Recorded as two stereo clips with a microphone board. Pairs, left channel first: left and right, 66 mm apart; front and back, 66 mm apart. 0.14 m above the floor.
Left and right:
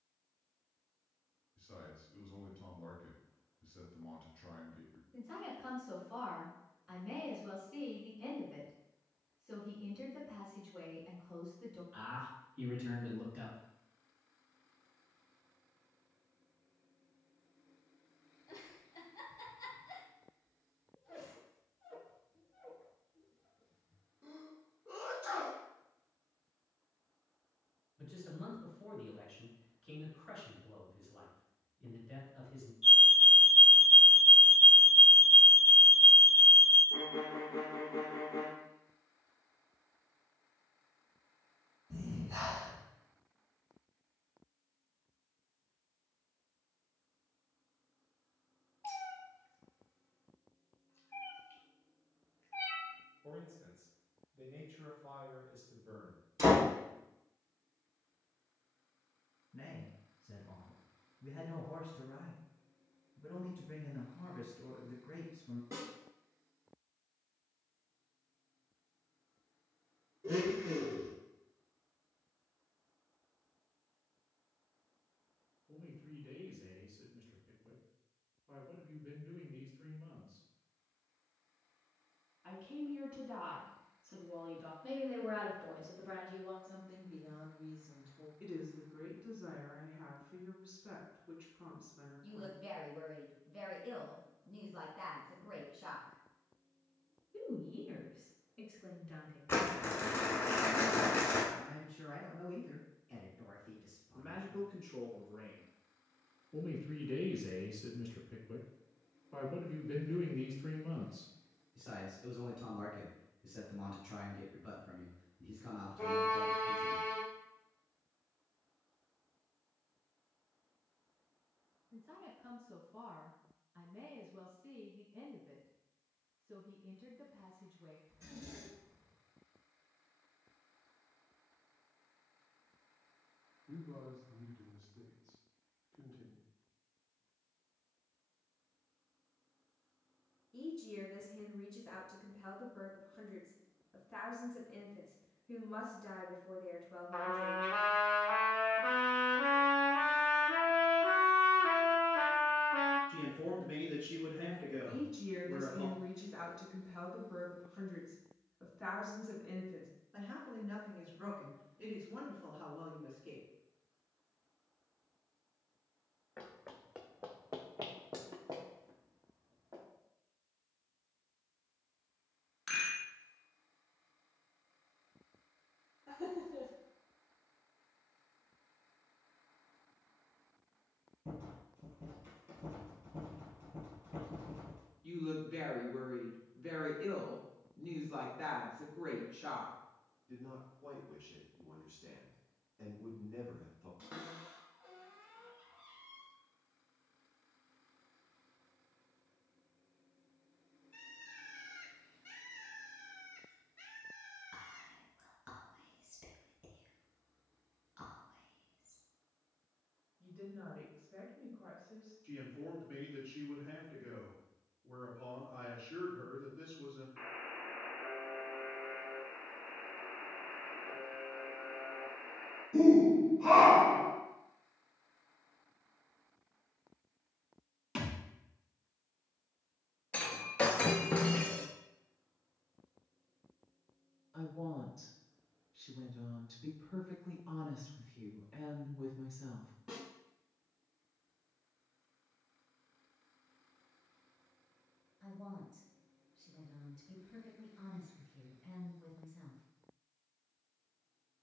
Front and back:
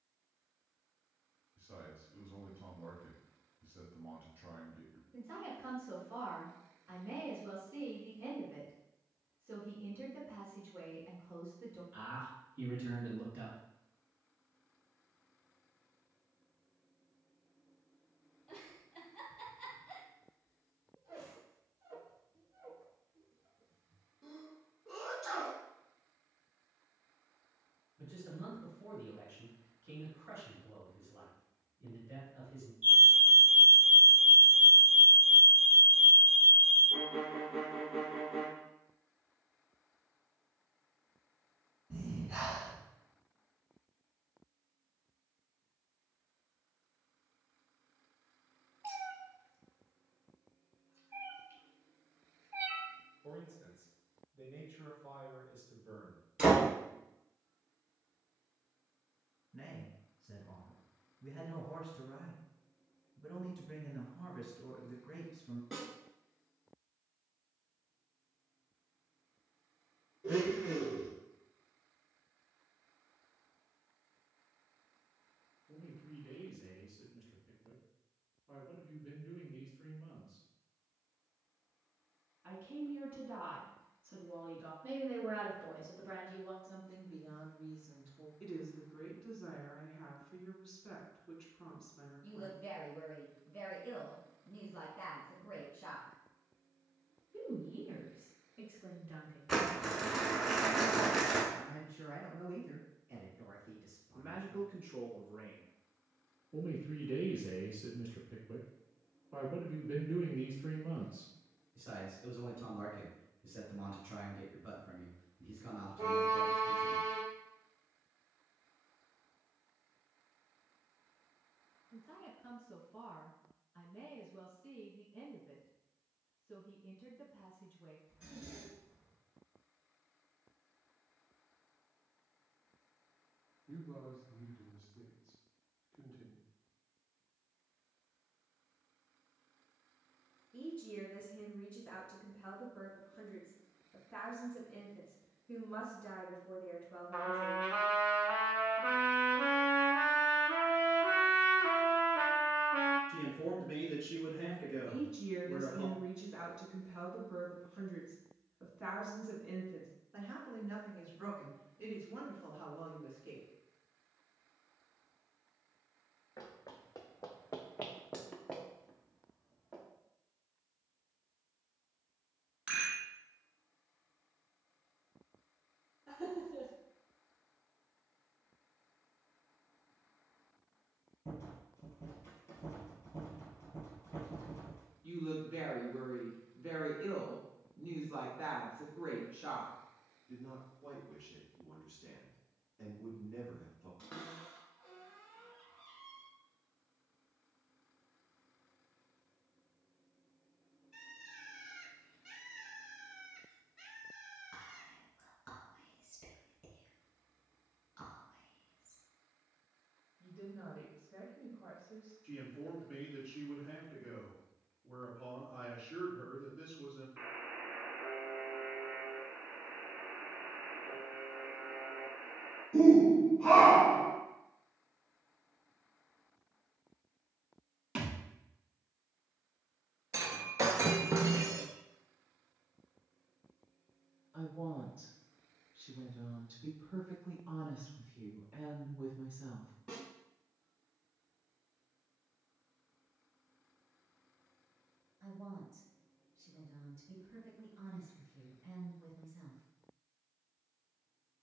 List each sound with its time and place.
1.6 s a man speaking: 150° left, 1.3 m
5.1 s a woman speaking: 160° right, 1.7 m
11.9 s a man speaking: 135° right, 1.9 m
18.5 s a giggle: 80° left, 0.9 m
21.0 s a squeak: 170° left, 0.8 m
24.2 s a sneeze: 90° right, 1.3 m
28.0 s a man speaking: straight behind, 1.7 m
32.8 s a fire alarm: 160° right, 2.0 m
36.9 s a violin: 90° left, 0.6 m
41.9 s breathing: 115° right, 1.9 m
48.8 s a cat meowing: 135° left, 0.5 m
53.2 s a man speaking: 125° right, 1.6 m
56.4 s a door slam: 105° right, 1.7 m
59.5 s a man speaking: 85° left, 1.6 m
65.7 s a snare drum: 90° right, 1.2 m
70.2 s a blender: 110° right, 1.6 m
75.7 s a man speaking: 100° right, 1.4 m
82.4 s a woman speaking: 145° right, 1.3 m
84.8 s a woman speaking: 145° right, 1.8 m
86.6 s a woman speaking: 130° right, 1.5 m
88.4 s a woman speaking: 65° right, 1.1 m
92.2 s a woman speaking: 15° right, 1.2 m
97.3 s a woman speaking: 155° left, 1.3 m
99.5 s crumpling: 90° left, 0.9 m
101.5 s a man speaking: 160° left, 1.1 m
104.1 s a man speaking: 170° left, 1.4 m
106.5 s a man speaking: 175° left, 1.3 m
111.8 s a man speaking: 165° right, 1.6 m
116.0 s a violin: 160° left, 1.3 m
121.9 s a woman speaking: 50° right, 1.5 m
128.1 s a zipper: 110° right, 1.9 m
133.7 s a man speaking: 100° right, 1.8 m
140.5 s a woman speaking: 25° left, 1.2 m
147.1 s a trumpet: 145° left, 0.8 m
153.1 s a man speaking: 80° right, 1.8 m
154.9 s a woman speaking: 140° right, 1.3 m
160.1 s a woman speaking: 140° right, 1.3 m
166.4 s running footsteps: 20° left, 0.6 m; by 169.8 s 90° right, 1.5 m
172.7 s a rattle: 175° left, 0.8 m
176.1 s laughter: 100° right, 1.9 m
181.2 s a rattle: 45° right, 1.3 m
185.0 s a woman speaking: 150° right, 1.3 m
190.3 s a man speaking: 90° right, 2.0 m
194.0 s a cupboard door: 55° right, 1.0 m
200.9 s a bird: 110° left, 1.3 m
204.5 s whispering: 50° right, 1.5 m
210.2 s a woman speaking: 135° right, 1.7 m
212.2 s a man speaking: 120° right, 1.7 m
217.2 s a buzzer: 170° right, 1.2 m
222.7 s a shout: 40° right, 1.1 m
227.9 s a thud: 140° right, 0.7 m
230.1 s breaking glass: 155° left, 0.5 m
234.3 s a woman speaking: 175° right, 1.6 m
239.9 s a snare drum: 45° right, 1.5 m
245.2 s a woman speaking: 175° left, 1.8 m